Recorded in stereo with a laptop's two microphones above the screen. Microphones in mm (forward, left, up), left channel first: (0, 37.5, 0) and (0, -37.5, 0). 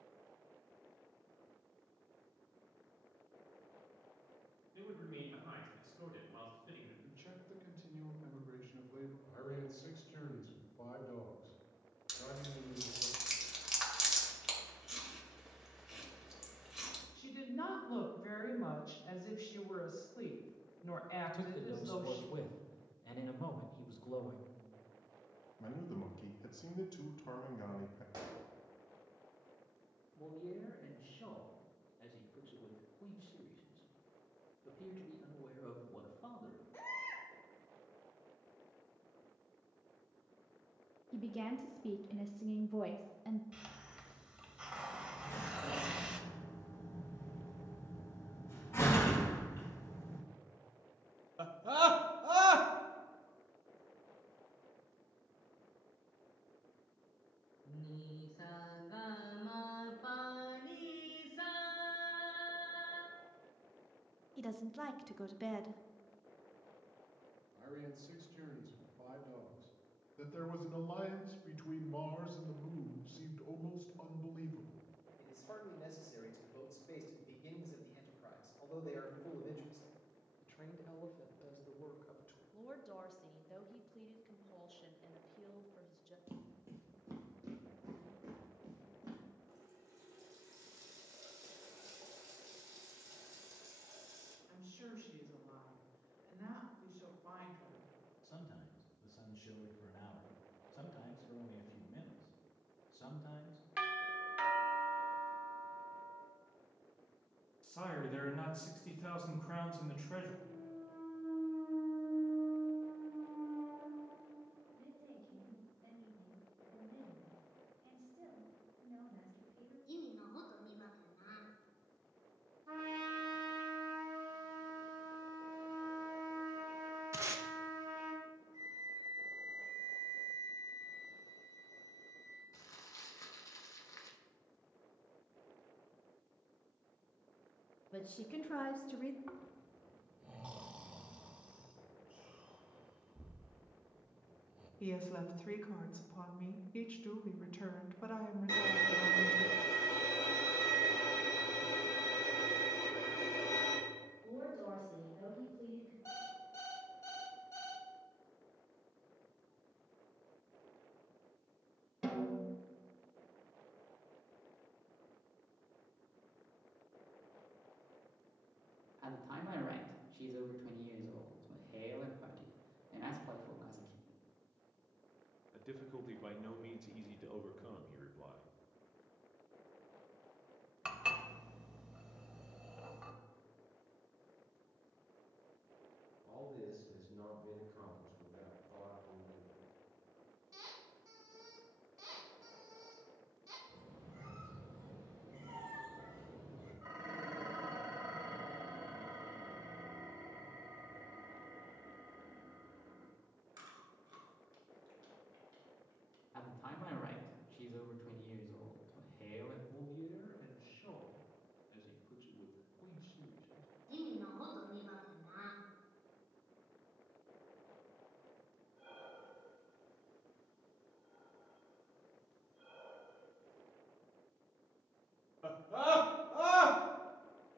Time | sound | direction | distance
4.7 | a man speaking | 60° right (ahead or behind) | 3.5 m
7.0 | a man speaking | 40° right (ahead or behind) | 2 m
9.3 | a man speaking | 55° left (ahead or behind) | 2 m
12.1 | chewing | 5° right (ahead or behind) | 2 m
17.1 | a woman speaking | 60° left (ahead or behind) | 2 m
21.2 | a man speaking | 70° left (ahead or behind) | 0.8 m
25.6 | a man speaking | 60° left (ahead or behind) | 1.1 m
28.1 | a gunshot | 75° right (ahead or behind) | 3 m
30.2 | a man speaking | 25° left (ahead or behind) | 1.1 m
36.7 | a baby crying | 30° left (ahead or behind) | 2.5 m
41.1 | a woman speaking | centre (ahead or behind) | 0.5 m
43.5 | a hiss | 10° right (ahead or behind) | 0.8 m
45.2 | a door slam | 40° left (ahead or behind) | 2 m
51.4 | a scream | 75° right (ahead or behind) | 0.9 m
57.6 | singing | 70° left (ahead or behind) | 1.6 m
64.4 | a woman speaking | centre (ahead or behind) | 0.6 m
67.5 | a man speaking | 55° right (ahead or behind) | 1.6 m
70.2 | a man speaking | 20° left (ahead or behind) | 1.5 m
75.2 | a man speaking | 40° left (ahead or behind) | 2.5 m
80.4 | a woman speaking | 20° left (ahead or behind) | 0.9 m
82.5 | a woman speaking | 5° left (ahead or behind) | 1.0 m
86.3 | footsteps | 30° right (ahead or behind) | 1.3 m
89.5 | a running tap | 50° right (ahead or behind) | 2.5 m
94.5 | a woman speaking | 45° right (ahead or behind) | 1.8 m
98.2 | a man speaking | 55° left (ahead or behind) | 2 m
103.8 | a doorbell | 20° right (ahead or behind) | 1.6 m
107.6 | a man speaking | 15° left (ahead or behind) | 1.3 m
110.4 | a clunk | 30° right (ahead or behind) | 0.8 m
114.7 | a woman speaking | 70° right (ahead or behind) | 2.5 m
119.9 | a woman speaking | 65° left (ahead or behind) | 1.7 m
122.7 | a trumpet | 65° right (ahead or behind) | 2 m
127.1 | tape being pulled | 40° right (ahead or behind) | 0.8 m
128.5 | a flute | 60° right (ahead or behind) | 2 m
132.5 | crumpling | 45° left (ahead or behind) | 0.9 m
137.9 | a woman speaking | 20° left (ahead or behind) | 0.6 m
139.3 | snoring | 15° right (ahead or behind) | 0.6 m
144.8 | a woman speaking | 20° left (ahead or behind) | 1.2 m
148.5 | a violin | 50° left (ahead or behind) | 1.4 m
154.2 | a woman speaking | 85° right | 3 m
156.1 | an alarm clock | 45° left (ahead or behind) | 1.5 m
162.0 | a snare drum | centre (ahead or behind) | 3.5 m
169.0 | a man speaking | 60° right (ahead or behind) | 1.9 m
175.5 | a man speaking | 10° right (ahead or behind) | 0.7 m
180.8 | dishes clattering | 15° right (ahead or behind) | 0.7 m
186.2 | a man speaking | 65° right (ahead or behind) | 3 m
190.5 | a squeak | 50° right (ahead or behind) | 1.9 m
193.7 | a squeak | 70° right (ahead or behind) | 3.5 m
196.8 | dishes clattering | 45° right (ahead or behind) | 1.4 m
203.6 | chewing | 70° right (ahead or behind) | 2.5 m
206.3 | a man speaking | 20° left (ahead or behind) | 2 m
209.7 | a man speaking | 65° left (ahead or behind) | 1.7 m
213.9 | a woman speaking | 50° right (ahead or behind) | 2 m
218.8 | breathing | 10° right (ahead or behind) | 3.5 m
225.4 | a scream | 10° right (ahead or behind) | 3 m